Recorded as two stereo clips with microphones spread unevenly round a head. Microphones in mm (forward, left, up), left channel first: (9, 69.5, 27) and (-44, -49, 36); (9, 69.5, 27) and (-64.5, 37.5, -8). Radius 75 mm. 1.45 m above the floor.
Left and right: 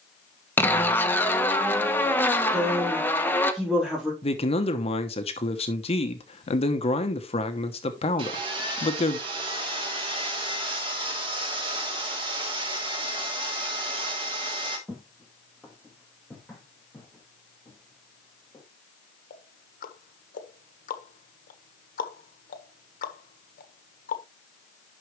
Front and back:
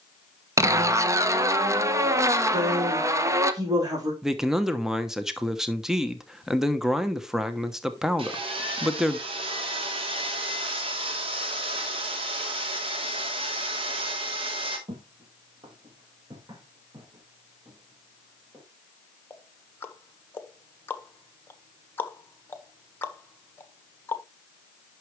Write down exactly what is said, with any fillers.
They can undermine such cliffs indeed, and then grind the fragments to powder. But they're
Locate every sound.
0.6 s a zipper: 140° left, 1.1 m
2.5 s a woman speaking: 155° left, 4 m
4.2 s a man speaking: 115° left, 0.9 m
8.2 s sawing: 165° right, 3 m
14.9 s footsteps: 170° left, 2 m; by 18.6 s 140° left, 5 m
19.3 s ticking: 90° left, 1.4 m